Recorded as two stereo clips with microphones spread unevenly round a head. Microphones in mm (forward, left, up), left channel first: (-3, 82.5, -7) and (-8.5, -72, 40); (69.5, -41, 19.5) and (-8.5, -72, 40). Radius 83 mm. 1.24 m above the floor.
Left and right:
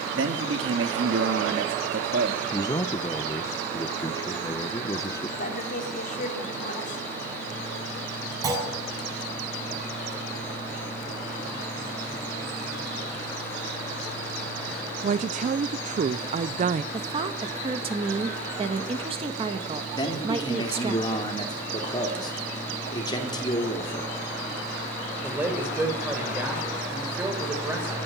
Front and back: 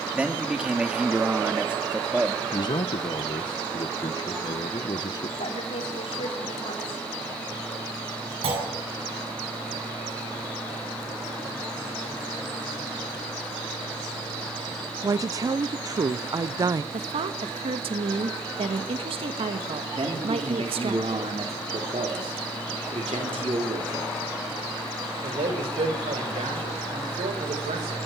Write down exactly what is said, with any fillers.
Then he became a Hinduan of the club. Resulted all this to the future, however, was his Why, to tell you the truth, I died. The thought occurred to me that an interesting article might be extracted. The genteel. The leg is good cutting down and filled with aggressive.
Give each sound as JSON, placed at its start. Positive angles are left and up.
{"t": 0.1, "sound": "a man speaking", "azimuth_deg": -85, "distance_m": 2.0}
{"t": 2.5, "sound": "a man speaking", "azimuth_deg": 30, "distance_m": 1.1}
{"t": 5.4, "sound": "a woman speaking", "azimuth_deg": 50, "distance_m": 4.0}
{"t": 8.4, "sound": "a clunk", "azimuth_deg": -160, "distance_m": 7.5}
{"t": 15.0, "sound": "a woman speaking", "azimuth_deg": -125, "distance_m": 0.6}
{"t": 16.9, "sound": "a woman speaking", "azimuth_deg": -150, "distance_m": 2.0}
{"t": 19.9, "sound": "a man speaking", "azimuth_deg": 150, "distance_m": 3.5}
{"t": 25.2, "sound": "a man speaking", "azimuth_deg": -170, "distance_m": 4.5}